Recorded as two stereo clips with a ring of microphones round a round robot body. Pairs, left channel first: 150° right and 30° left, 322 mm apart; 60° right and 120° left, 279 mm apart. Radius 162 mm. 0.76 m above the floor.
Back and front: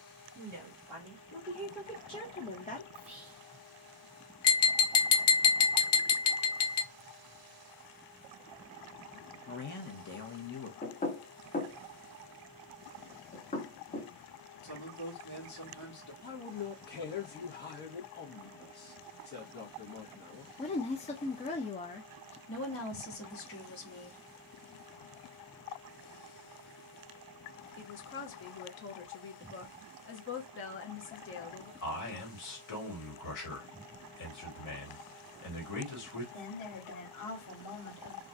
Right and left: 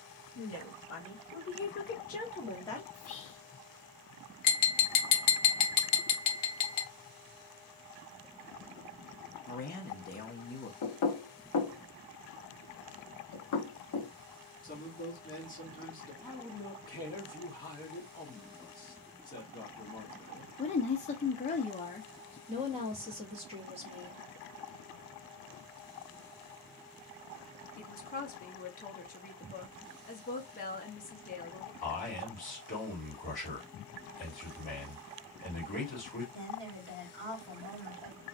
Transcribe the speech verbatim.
No, buddy. You'll behave like a gentleman, that's me. Moran and Dale knew about it. Some of those men sometimes don't. I will not care if you hire an omnibus, said Doctor Martineau. What a nice-looking girl you are. No analysis of the street was made. It was Crosby who had told her to read the book, as both Belle and Missus Dale were. I am Stone Crusher, answered the man, and the greatest wit. Then there had been an awful moment of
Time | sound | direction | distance
0.3 | a woman speaking | 55° right | 1.6 m
2.9 | whispering | 55° right | 1.2 m
4.4 | tapping | 100° right | 0.6 m
9.4 | a man speaking | 105° right | 1.0 m
10.8 | knocking | 80° right | 0.6 m
14.6 | a man speaking | 120° right | 1.6 m
16.2 | a man speaking | 125° right | 1.2 m
20.6 | a woman speaking | 100° right | 0.5 m
22.5 | a woman speaking | straight behind | 1.2 m
27.8 | a woman speaking | 115° right | 0.8 m
31.8 | a man speaking | 125° right | 1.9 m
36.3 | a woman speaking | 175° left | 1.4 m